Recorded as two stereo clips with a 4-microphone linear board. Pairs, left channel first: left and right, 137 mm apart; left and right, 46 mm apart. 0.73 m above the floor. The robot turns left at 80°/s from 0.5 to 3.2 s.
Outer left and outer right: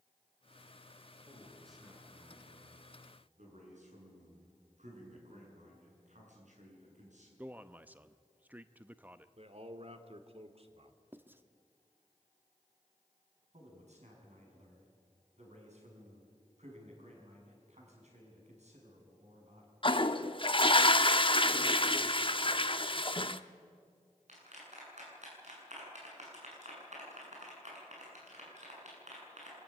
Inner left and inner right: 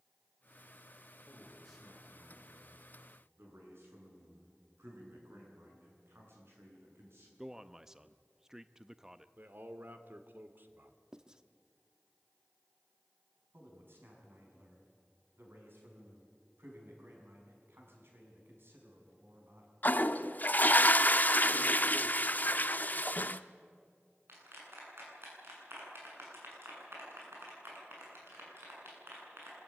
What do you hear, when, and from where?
1.3 s a man speaking: 35° left, 8 m; by 7.3 s 120° right, 8 m
7.4 s a man speaking: 10° right (ahead or behind), 0.6 m
9.4 s a man speaking: 45° right (ahead or behind), 1.8 m
11.1 s writing: 15° right (ahead or behind), 1.0 m
13.5 s a man speaking: 55° right (ahead or behind), 6 m
19.8 s a toilet flushing: 40° left (ahead or behind), 0.8 m
24.3 s a clap: 55° right (ahead or behind), 8.5 m